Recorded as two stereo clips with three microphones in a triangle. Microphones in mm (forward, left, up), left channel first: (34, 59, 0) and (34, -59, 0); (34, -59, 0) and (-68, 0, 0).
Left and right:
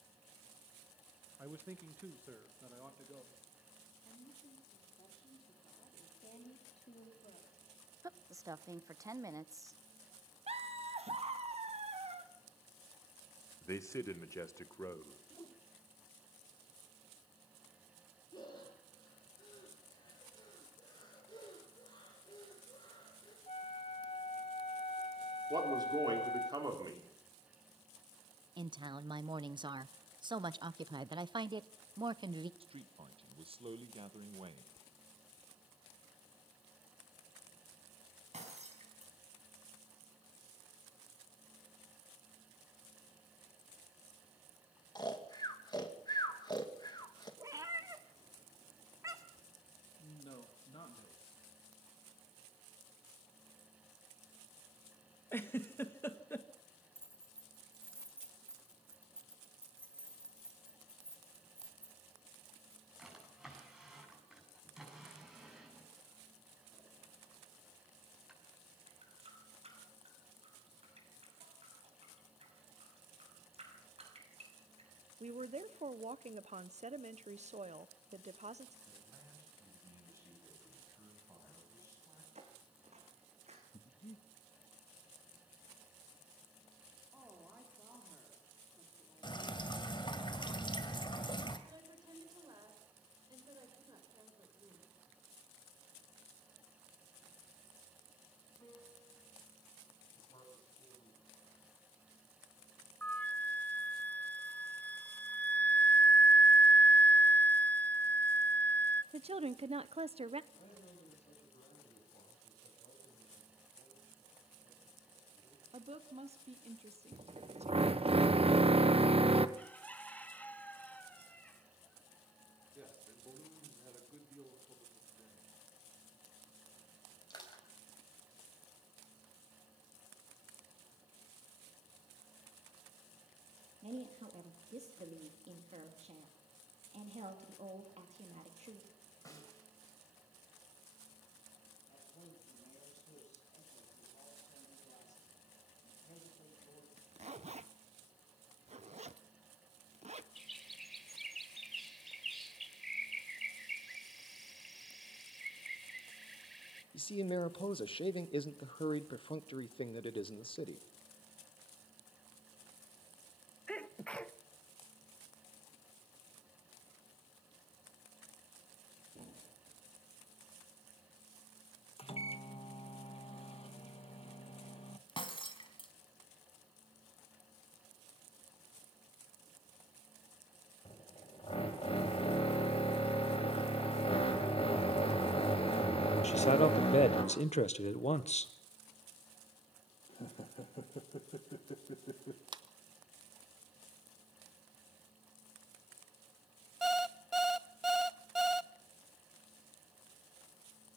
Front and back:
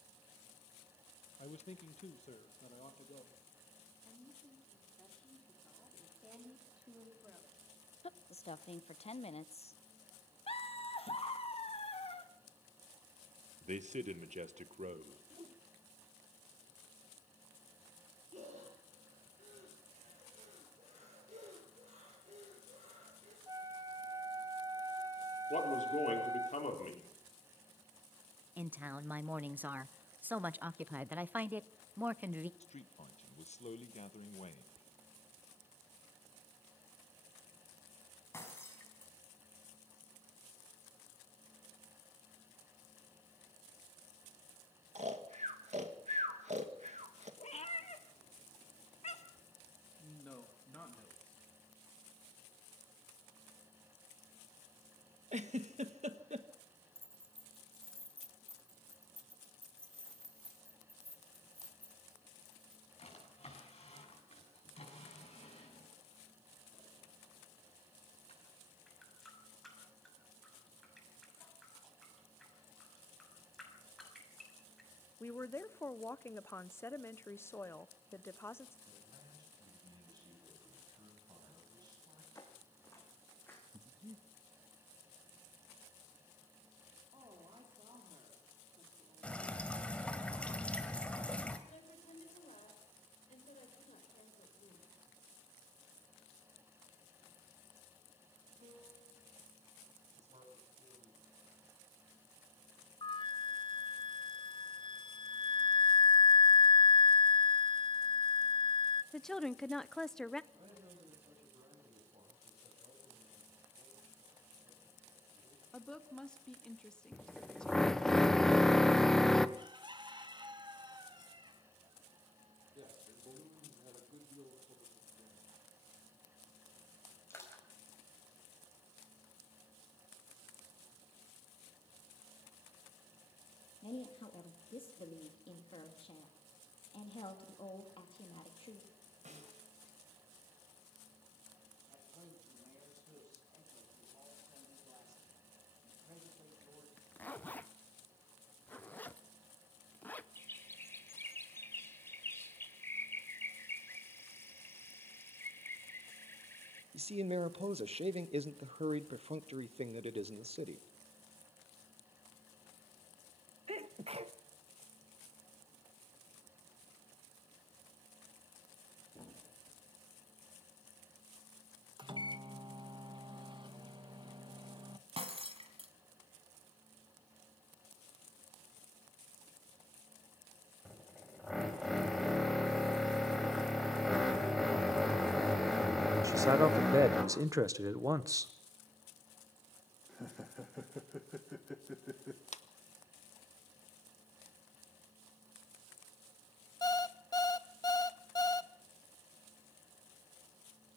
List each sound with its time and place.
1.4 s a man speaking: 20° right, 0.7 m; by 3.4 s 15° right, 1.8 m
4.0 s a woman speaking: 50° left, 3.5 m
6.2 s a woman speaking: 70° left, 4 m
8.0 s a woman speaking: 30° right, 0.6 m
10.5 s laughter: 65° right, 1.1 m
13.6 s a man speaking: 155° left, 1.1 m
15.3 s a whoosh: 135° left, 1.6 m
18.3 s breathing: 140° left, 6 m
23.5 s a flute: 95° left, 1.7 m
25.5 s a man speaking: 35° right, 4 m
28.6 s a woman speaking: 135° right, 0.6 m
32.6 s a man speaking: 50° right, 0.9 m
34.8 s whispering: 55° right, 1.3 m
38.3 s breaking glass: 100° right, 5.5 m
45.0 s snoring: 140° left, 2 m
47.4 s a cat meowing: 30° right, 1.7 m
50.0 s a man speaking: 50° left, 1.9 m
55.3 s a giggle: 160° left, 1.3 m
57.0 s keys jangling: 160° left, 0.9 m
63.0 s a drawer: 5° right, 6.5 m
68.9 s a running tap: 120° right, 6.5 m
75.2 s a woman speaking: 100° right, 0.7 m
78.9 s a man speaking: 155° right, 9 m
82.3 s footsteps: 90° right, 5 m; by 83.6 s 100° right, 5 m
83.7 s breathing: 95° left, 1.3 m
87.1 s a woman speaking: 165° right, 4 m
89.2 s dripping: 50° left, 2 m
91.7 s a woman speaking: 35° right, 5.5 m
98.6 s a piano: 155° left, 9.5 m
100.1 s a man speaking: 130° left, 8.5 m
103.0 s a flute: 15° left, 0.5 m
109.1 s a woman speaking: 115° right, 0.8 m
110.5 s a man speaking: 115° left, 8.5 m
115.7 s a woman speaking: 115° right, 1.7 m
117.1 s a drill: 115° right, 1.0 m
119.6 s a bird: 160° left, 0.9 m
122.7 s a man speaking: 165° right, 5 m
127.3 s crushing: 40° left, 5.5 m
133.8 s a woman speaking: 70° right, 2.5 m
139.2 s a snare drum: 150° left, 4 m
141.9 s a man speaking: 90° left, 7.5 m
147.0 s a zipper: 105° right, 0.7 m
150.3 s a bird: straight ahead, 1.2 m
156.9 s a man speaking: 125° left, 0.8 m
163.7 s a sneeze: 170° left, 0.6 m
169.1 s a thud: 95° right, 5 m
172.0 s a microwave: 110° left, 0.9 m
175.1 s breaking glass: 125° left, 2.5 m
180.8 s a drill: 60° left, 3 m
186.2 s a man speaking: 90° left, 1.0 m
190.1 s laughter: 60° left, 0.9 m
192.5 s a clap: 40° right, 1.1 m
196.8 s an alarm clock: 5° right, 0.8 m